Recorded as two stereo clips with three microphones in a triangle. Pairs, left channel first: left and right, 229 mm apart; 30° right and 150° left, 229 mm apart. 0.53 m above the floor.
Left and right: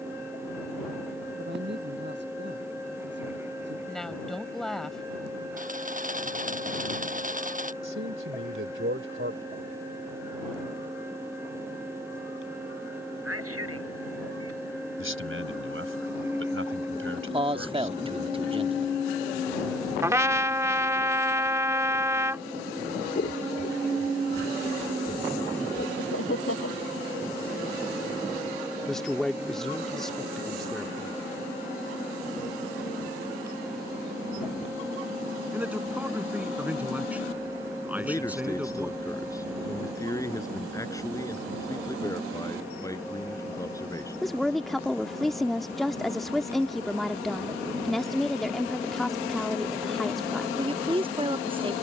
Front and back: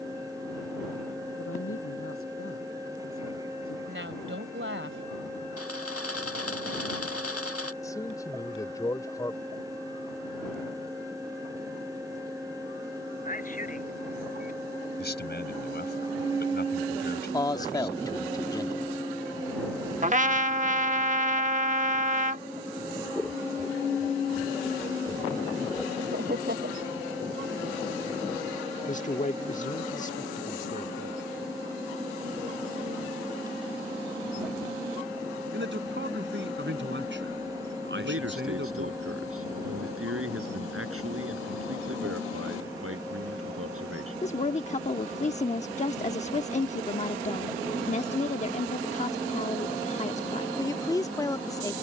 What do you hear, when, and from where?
1.4 s a woman speaking: 50° right
3.9 s a woman speaking: 175° left
5.6 s a camera shutter: 35° right
7.8 s a man speaking: 105° right
13.2 s a man speaking: 85° right
15.0 s a man speaking: 70° right
17.2 s a man speaking: 75° right
20.0 s a trumpet: 165° right
23.1 s scissors: 55° left
26.0 s laughter: 105° left
28.9 s a man speaking: 5° left
35.5 s a man speaking: 175° right
37.9 s a man speaking: 165° left
44.2 s a woman speaking: straight ahead
50.6 s a woman speaking: 80° right